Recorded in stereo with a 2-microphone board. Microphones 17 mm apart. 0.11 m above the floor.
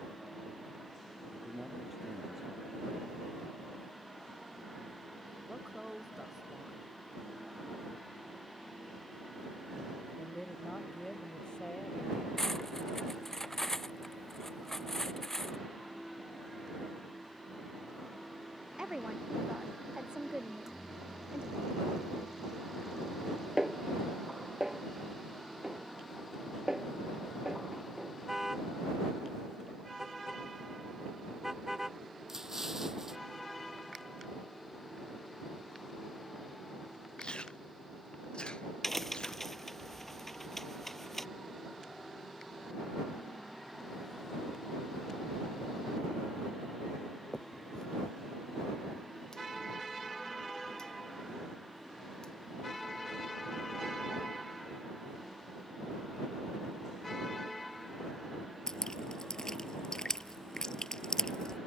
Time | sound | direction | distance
1.3 | a man speaking | 15° right (ahead or behind) | ?
5.5 | a woman speaking | 25° right (ahead or behind) | ?
10.2 | a man speaking | 55° left (ahead or behind) | ?
12.4 | cutlery clinking | 20° left (ahead or behind) | ?
18.8 | a woman speaking | 55° right (ahead or behind) | ?
20.4 | a microwave | 25° right (ahead or behind) | ?
23.6 | a snare drum | 30° right (ahead or behind) | ?
28.3 | a car horn | 20° right (ahead or behind) | ?
32.3 | an explosion | 25° right (ahead or behind) | ?
37.2 | chewing | 75° left (ahead or behind) | ?
38.8 | a crack | 20° left (ahead or behind) | ?
47.3 | a finger snap | 40° left (ahead or behind) | ?
58.7 | dripping | 40° left (ahead or behind) | ?